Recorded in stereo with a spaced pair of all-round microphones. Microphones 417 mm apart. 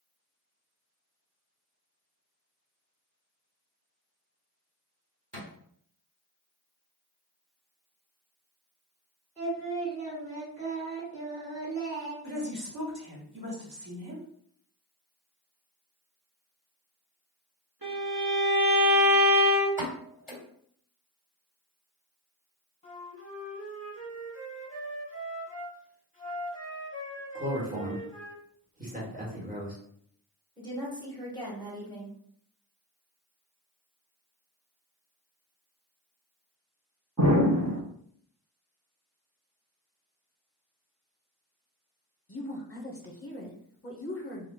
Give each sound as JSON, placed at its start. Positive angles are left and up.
{"t": 5.3, "sound": "a thud", "side_deg": -30, "distance_m": 1.5}
{"t": 9.4, "sound": "singing", "side_deg": -15, "distance_m": 1.6}
{"t": 12.2, "sound": "a woman speaking", "side_deg": -60, "distance_m": 1.6}
{"t": 17.8, "sound": "a violin", "side_deg": -60, "distance_m": 1.3}
{"t": 19.8, "sound": "a pop", "side_deg": -5, "distance_m": 1.8}
{"t": 22.8, "sound": "a flute", "side_deg": 20, "distance_m": 0.8}
{"t": 27.4, "sound": "a man speaking", "side_deg": -20, "distance_m": 1.2}
{"t": 30.6, "sound": "a woman speaking", "side_deg": 10, "distance_m": 1.2}
{"t": 37.2, "sound": "an explosion", "side_deg": -40, "distance_m": 1.0}
{"t": 42.3, "sound": "a woman speaking", "side_deg": 35, "distance_m": 0.7}